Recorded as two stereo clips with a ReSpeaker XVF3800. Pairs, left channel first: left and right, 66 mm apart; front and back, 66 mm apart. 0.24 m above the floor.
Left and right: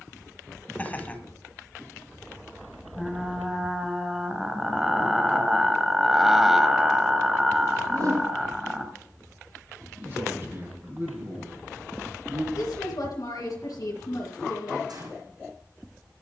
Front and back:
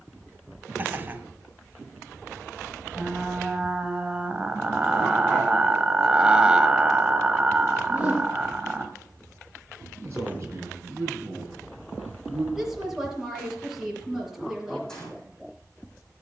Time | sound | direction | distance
0.8 | laughter | 140° left | 1.5 m
3.0 | frying | 165° right | 1.4 m
7.8 | a whoosh | 105° right | 7.5 m
10.0 | a man speaking | 130° right | 3.5 m
12.6 | a woman speaking | 100° left | 3 m
14.9 | a gunshot | 80° right | 4 m